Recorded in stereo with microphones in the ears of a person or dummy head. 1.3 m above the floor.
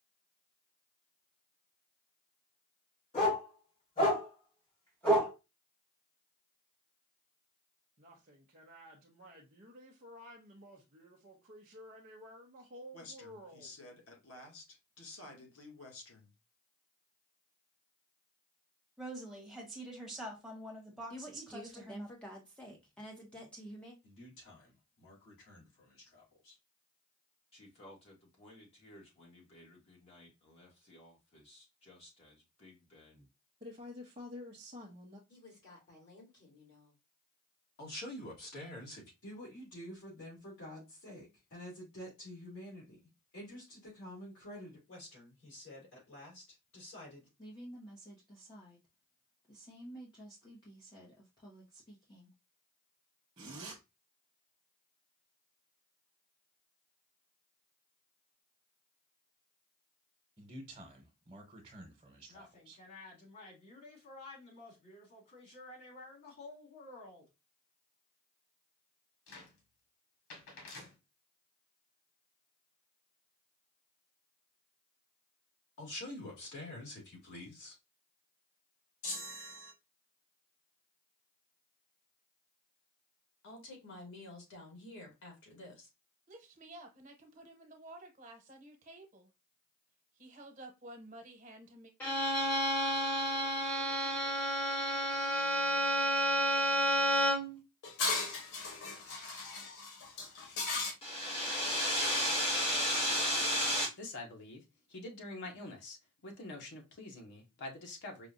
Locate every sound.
3.1 s a dog barking: 45° left (ahead or behind), 3 m; by 5.3 s 10° right (ahead or behind), 1.2 m
8.0 s a woman speaking: 40° right (ahead or behind), 0.7 m
12.9 s a man speaking: 80° left, 2 m
19.0 s a woman speaking: centre (ahead or behind), 1.4 m
21.1 s a woman speaking: 5° left (ahead or behind), 1.1 m
24.0 s a man speaking: 70° left (ahead or behind), 3 m
27.5 s a man speaking: 30° left (ahead or behind), 1.5 m
33.6 s a woman speaking: 35° right (ahead or behind), 0.9 m
35.3 s a woman speaking: 45° left (ahead or behind), 2 m
37.8 s a man speaking: 55° left (ahead or behind), 1.8 m
39.2 s a woman speaking: 55° left (ahead or behind), 2.5 m
44.9 s a man speaking: 60° left (ahead or behind), 3.5 m
47.4 s a woman speaking: 25° left (ahead or behind), 1.0 m
53.4 s a zipper: 30° right (ahead or behind), 1.0 m
60.4 s a man speaking: 30° right (ahead or behind), 0.9 m
62.3 s a woman speaking: 40° left (ahead or behind), 2.5 m
69.3 s a cupboard door: 65° left (ahead or behind), 1.5 m
75.8 s a man speaking: 60° left (ahead or behind), 2 m
79.0 s a chime: 80° left, 3.5 m
83.4 s a woman speaking: 65° left (ahead or behind), 2 m
86.3 s a woman speaking: 40° right (ahead or behind), 1.0 m
92.0 s a violin: 5° left (ahead or behind), 0.8 m
97.8 s dishes clattering: 75° left (ahead or behind), 1.5 m
101.0 s a hair dryer: 30° left (ahead or behind), 1.0 m
104.0 s a man speaking: 60° left (ahead or behind), 1.1 m